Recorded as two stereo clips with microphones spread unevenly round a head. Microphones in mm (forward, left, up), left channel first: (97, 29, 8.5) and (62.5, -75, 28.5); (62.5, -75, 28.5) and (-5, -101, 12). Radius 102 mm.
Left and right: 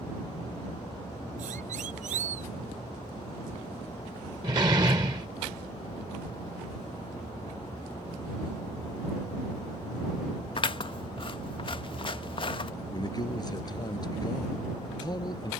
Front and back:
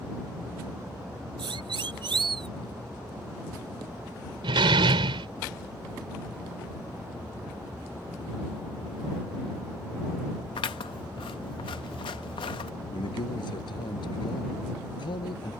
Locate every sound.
1.4 s a siren: 160° right
4.4 s a door slam: straight behind
10.6 s scissors: 30° left
12.9 s a man speaking: 20° left